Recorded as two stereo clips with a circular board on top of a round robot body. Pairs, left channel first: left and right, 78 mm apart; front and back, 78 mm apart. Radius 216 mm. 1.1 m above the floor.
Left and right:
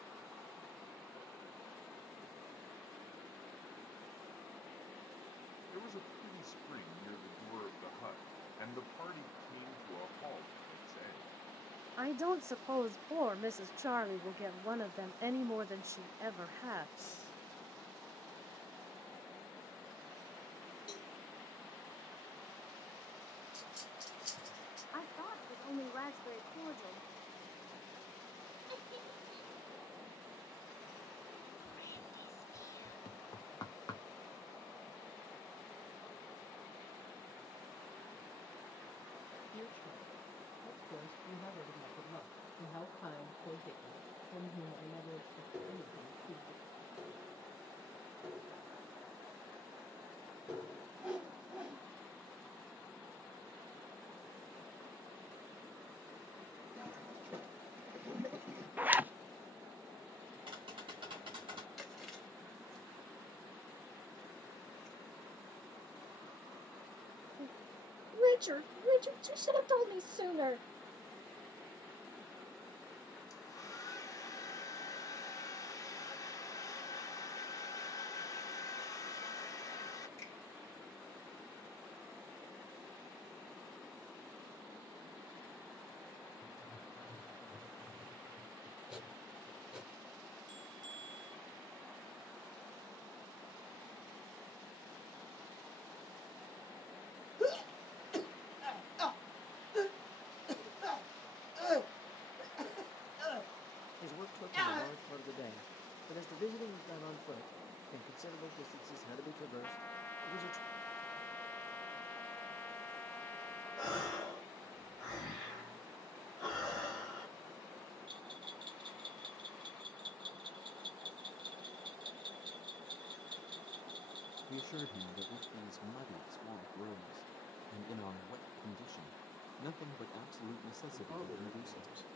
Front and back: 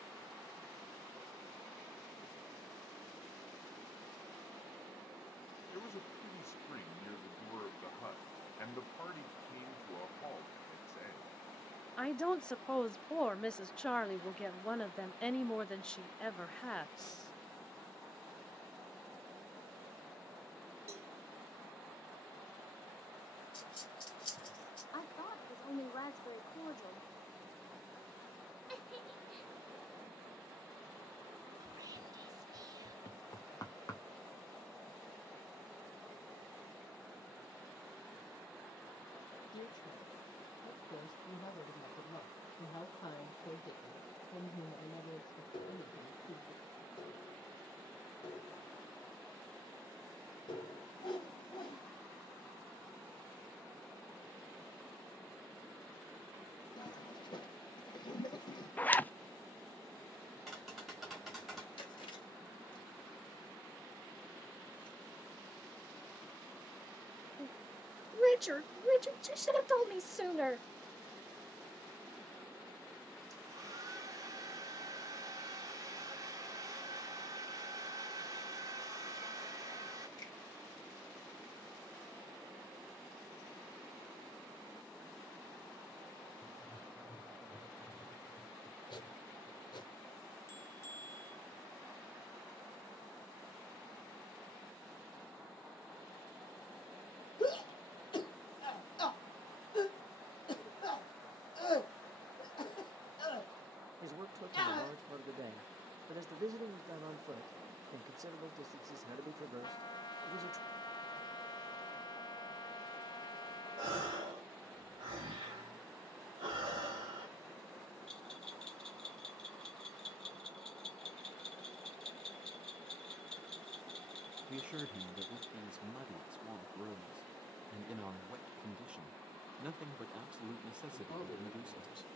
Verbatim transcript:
There was a pretty spring near the door of the hut, and the party came to a halt at its edge. I don't suppose poor Missus Charlie will get one of them any more than she ever has. I thought it was only raspberry cordial. Dear Charlie, at first you had everything good luck, and how kind poor Dicky, from whom I never expected anything to do. Richard, Richard, you should have told me sooner. His work took him a large part of the day, but as the visiting was done on foot, and considerable distances had to be traversed, it was a tr- We assured him that with these muddy swamp roads, and in our wet condition, nothing but absolute necessity could induce us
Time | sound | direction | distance
5.7 | a man speaking | 55° left | 1.3 m
12.0 | a woman speaking | 75° right | 0.6 m
17.0 | breathing | 35° left | 1.9 m
20.9 | a cowbell | 125° left | 0.7 m
23.5 | a dropped coin | 10° right | 2 m
24.9 | a woman speaking | 35° left | 0.9 m
28.7 | a giggle | 90° right | 1.4 m
31.6 | whispering | 140° left | 1.2 m
33.0 | knocking | 45° left | 0.8 m
39.5 | a woman speaking | 25° left | 1.2 m
45.5 | tapping | 15° right | 1.8 m
51.0 | a whoosh | 15° right | 2 m
56.8 | a toilet flushing | 25° right | 1.8 m
58.8 | a zipper | 45° right | 0.6 m
60.5 | tapping | 95° right | 1.4 m
61.8 | chewing | straight ahead | 1.9 m
67.4 | a woman speaking | 95° right | 1.2 m
73.3 | a hair dryer | 135° left | 1.2 m
80.2 | a finger snap | 40° left | 1.7 m
86.4 | writing | 10° right | 1.2 m
90.5 | a bell | 60° right | 1.0 m
97.4 | a shout | 5° left | 1.9 m
104.0 | a man speaking | 135° left | 0.8 m
109.6 | a trumpet | 25° left | 0.7 m
113.8 | a gasp | 175° left | 1.0 m
118.1 | a bell | 80° right | 1.0 m
124.5 | a man speaking | 105° left | 0.6 m
130.9 | a man speaking | 15° right | 1.9 m